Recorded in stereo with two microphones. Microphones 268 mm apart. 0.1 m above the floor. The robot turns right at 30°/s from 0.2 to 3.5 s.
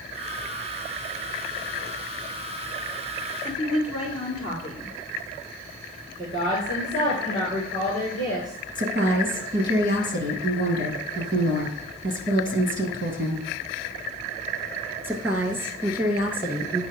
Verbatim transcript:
And he went right on talking. The gods themselves cannot recall their gifts. Surprise and curiosity and wonder, nothing more, as Philip's instinct told him. Surprise and curiosity and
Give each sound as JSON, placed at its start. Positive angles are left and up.
{"t": 3.5, "sound": "a woman speaking", "side_deg": 15, "distance_m": 2.0}
{"t": 6.2, "sound": "a woman speaking", "side_deg": -45, "distance_m": 2.5}
{"t": 8.8, "sound": "a woman speaking", "side_deg": -45, "distance_m": 1.9}
{"t": 15.0, "sound": "a woman speaking", "side_deg": -10, "distance_m": 1.4}